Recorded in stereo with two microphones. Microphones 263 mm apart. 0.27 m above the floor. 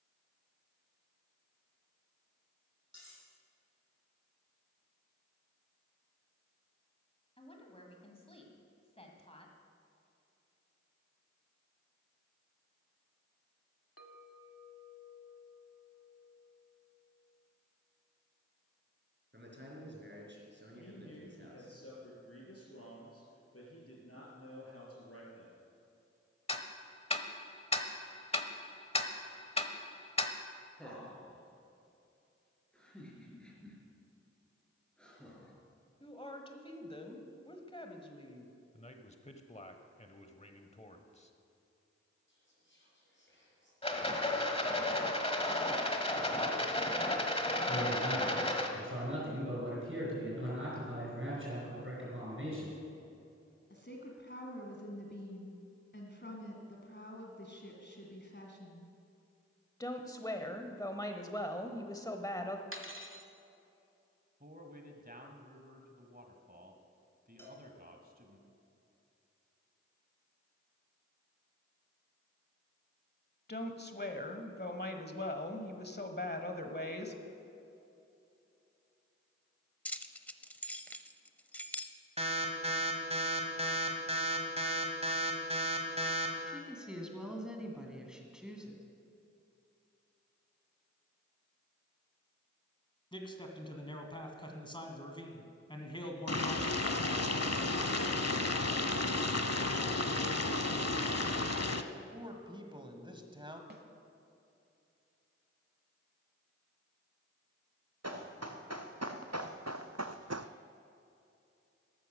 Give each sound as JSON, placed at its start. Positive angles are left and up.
{"t": 2.9, "sound": "cutlery clinking", "side_deg": 75, "distance_m": 6.5}
{"t": 7.4, "sound": "a woman speaking", "side_deg": 20, "distance_m": 2.0}
{"t": 14.0, "sound": "a clink", "side_deg": 60, "distance_m": 1.0}
{"t": 19.3, "sound": "a man speaking", "side_deg": -45, "distance_m": 4.0}
{"t": 20.8, "sound": "a man speaking", "side_deg": 60, "distance_m": 4.5}
{"t": 26.5, "sound": "ticking", "side_deg": 20, "distance_m": 1.0}
{"t": 30.8, "sound": "laughter", "side_deg": 5, "distance_m": 4.0}
{"t": 36.0, "sound": "a woman speaking", "side_deg": 20, "distance_m": 1.4}
{"t": 38.7, "sound": "a man speaking", "side_deg": 25, "distance_m": 0.9}
{"t": 42.3, "sound": "whispering", "side_deg": 45, "distance_m": 6.0}
{"t": 43.8, "sound": "a rattle", "side_deg": 20, "distance_m": 1.4}
{"t": 47.7, "sound": "a man speaking", "side_deg": -50, "distance_m": 5.0}
{"t": 53.7, "sound": "a woman speaking", "side_deg": 45, "distance_m": 2.0}
{"t": 59.8, "sound": "a woman speaking", "side_deg": 15, "distance_m": 0.9}
{"t": 62.7, "sound": "cutlery clinking", "side_deg": -50, "distance_m": 1.2}
{"t": 64.4, "sound": "a man speaking", "side_deg": -35, "distance_m": 1.6}
{"t": 67.4, "sound": "a cowbell", "side_deg": 10, "distance_m": 2.0}
{"t": 73.5, "sound": "a woman speaking", "side_deg": 40, "distance_m": 1.2}
{"t": 79.8, "sound": "keys jangling", "side_deg": 5, "distance_m": 0.6}
{"t": 82.2, "sound": "an alarm", "side_deg": -25, "distance_m": 1.7}
{"t": 86.5, "sound": "a woman speaking", "side_deg": -5, "distance_m": 2.0}
{"t": 93.1, "sound": "a man speaking", "side_deg": 20, "distance_m": 1.8}
{"t": 96.3, "sound": "boiling", "side_deg": 70, "distance_m": 0.8}
{"t": 101.9, "sound": "a man speaking", "side_deg": -20, "distance_m": 1.6}
{"t": 103.7, "sound": "a snare drum", "side_deg": -40, "distance_m": 1.1}
{"t": 108.0, "sound": "running footsteps", "side_deg": -70, "distance_m": 2.5}